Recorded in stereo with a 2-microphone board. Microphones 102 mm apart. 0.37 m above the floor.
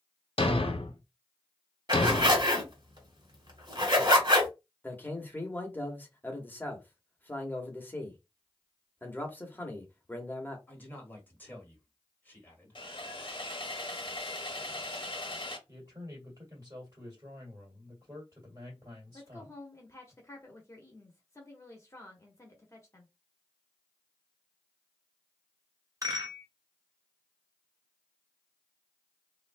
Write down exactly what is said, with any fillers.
There came three white doves out of the south, flying over the sea, and drops of honey were in their mouth. I do not like to tell you, she added. The attorney betook himself to his drawing room. The clerk to the Magpines. Let's stopped. Go home and patch the carpet with your Eatons, something really strong, and send it to fetch them.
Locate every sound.
0.4 s a thud: 70° left (ahead or behind), 0.5 m
1.9 s a zipper: 45° right (ahead or behind), 1.6 m
4.8 s a man speaking: 20° left (ahead or behind), 0.9 m
10.7 s a man speaking: 20° left (ahead or behind), 1.3 m
12.8 s sawing: 55° left (ahead or behind), 0.8 m
15.7 s a man speaking: 30° right (ahead or behind), 1.7 m
19.1 s a woman speaking: 25° left (ahead or behind), 0.9 m
26.0 s a rattle: 35° right (ahead or behind), 1.6 m